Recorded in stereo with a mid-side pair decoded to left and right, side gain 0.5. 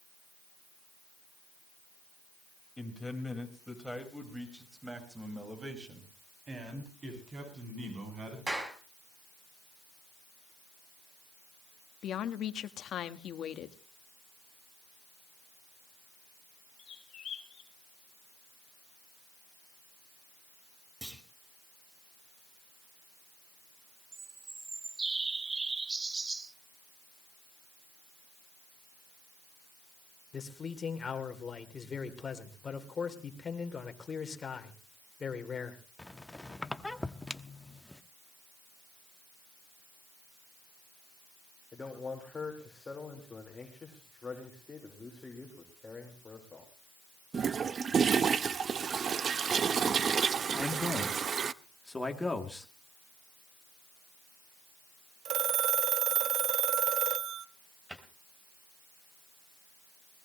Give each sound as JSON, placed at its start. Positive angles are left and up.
{"t": 2.8, "sound": "a man speaking", "azimuth_deg": 15, "distance_m": 5.0}
{"t": 8.5, "sound": "a clap", "azimuth_deg": -25, "distance_m": 6.5}
{"t": 12.0, "sound": "a woman speaking", "azimuth_deg": 60, "distance_m": 1.4}
{"t": 16.8, "sound": "a bird", "azimuth_deg": 50, "distance_m": 4.0}
{"t": 21.0, "sound": "a clunk", "azimuth_deg": -15, "distance_m": 4.5}
{"t": 24.1, "sound": "a bird", "azimuth_deg": -25, "distance_m": 0.7}
{"t": 30.3, "sound": "a man speaking", "azimuth_deg": 35, "distance_m": 3.0}
{"t": 36.0, "sound": "a squeak", "azimuth_deg": 10, "distance_m": 1.0}
{"t": 41.7, "sound": "a man speaking", "azimuth_deg": 20, "distance_m": 4.5}
{"t": 47.3, "sound": "a toilet flushing", "azimuth_deg": -45, "distance_m": 0.8}
{"t": 50.5, "sound": "a man speaking", "azimuth_deg": 10, "distance_m": 2.5}
{"t": 55.2, "sound": "a phone ringing", "azimuth_deg": -65, "distance_m": 1.0}
{"t": 57.9, "sound": "a cupboard door", "azimuth_deg": -5, "distance_m": 3.0}